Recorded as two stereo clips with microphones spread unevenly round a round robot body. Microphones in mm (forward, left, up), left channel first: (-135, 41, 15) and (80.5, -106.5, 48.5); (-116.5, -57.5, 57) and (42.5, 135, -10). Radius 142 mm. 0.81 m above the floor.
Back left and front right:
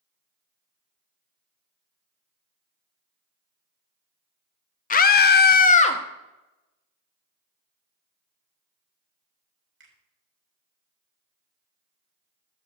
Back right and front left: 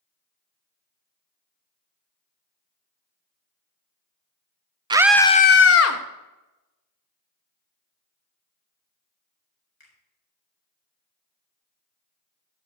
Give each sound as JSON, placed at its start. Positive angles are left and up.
{"t": 4.9, "sound": "a scream", "azimuth_deg": 105, "distance_m": 0.8}
{"t": 9.8, "sound": "a finger snap", "azimuth_deg": -80, "distance_m": 3.5}